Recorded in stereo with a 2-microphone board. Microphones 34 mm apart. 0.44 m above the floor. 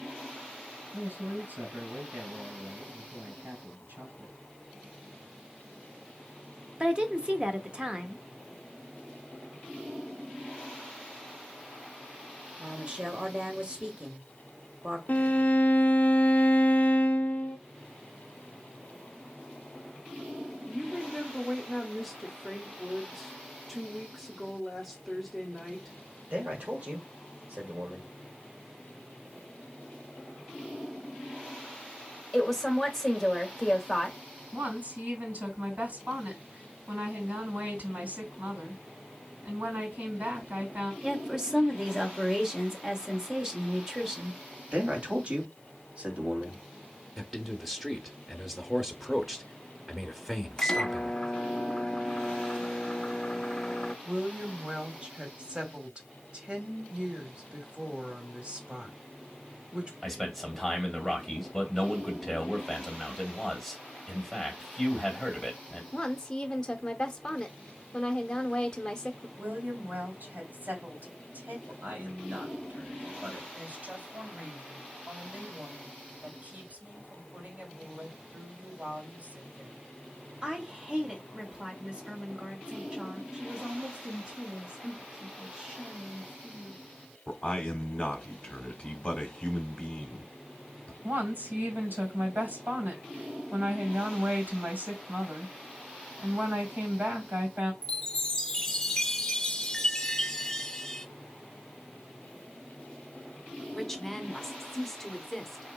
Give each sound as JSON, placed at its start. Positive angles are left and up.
{"t": 0.9, "sound": "a man speaking", "side_deg": -70, "distance_m": 2.5}
{"t": 6.8, "sound": "a woman speaking", "side_deg": -25, "distance_m": 0.8}
{"t": 12.6, "sound": "a woman speaking", "side_deg": -35, "distance_m": 0.9}
{"t": 15.1, "sound": "a violin", "side_deg": 50, "distance_m": 0.5}
{"t": 20.7, "sound": "a woman speaking", "side_deg": 0, "distance_m": 1.1}
{"t": 26.3, "sound": "a man speaking", "side_deg": -50, "distance_m": 1.9}
{"t": 32.3, "sound": "a woman speaking", "side_deg": 10, "distance_m": 1.6}
{"t": 34.5, "sound": "a woman speaking", "side_deg": -45, "distance_m": 3.0}
{"t": 41.0, "sound": "a woman speaking", "side_deg": -15, "distance_m": 1.5}
{"t": 44.7, "sound": "a man speaking", "side_deg": -35, "distance_m": 2.0}
{"t": 47.2, "sound": "a man speaking", "side_deg": 0, "distance_m": 0.7}
{"t": 50.6, "sound": "a microwave", "side_deg": 25, "distance_m": 0.6}
{"t": 54.0, "sound": "a woman speaking", "side_deg": -30, "distance_m": 1.2}
{"t": 60.0, "sound": "a man speaking", "side_deg": 5, "distance_m": 2.0}
{"t": 65.9, "sound": "a woman speaking", "side_deg": 20, "distance_m": 0.7}
{"t": 69.4, "sound": "a woman speaking", "side_deg": -60, "distance_m": 2.5}
{"t": 71.7, "sound": "a man speaking", "side_deg": -50, "distance_m": 2.0}
{"t": 73.5, "sound": "a woman speaking", "side_deg": -45, "distance_m": 3.0}
{"t": 80.4, "sound": "a woman speaking", "side_deg": -30, "distance_m": 2.0}
{"t": 83.3, "sound": "a woman speaking", "side_deg": -25, "distance_m": 1.9}
{"t": 87.3, "sound": "a man speaking", "side_deg": 25, "distance_m": 1.2}
{"t": 91.0, "sound": "a woman speaking", "side_deg": -65, "distance_m": 3.0}
{"t": 97.8, "sound": "a chime", "side_deg": 15, "distance_m": 0.8}
{"t": 103.8, "sound": "a woman speaking", "side_deg": 10, "distance_m": 1.1}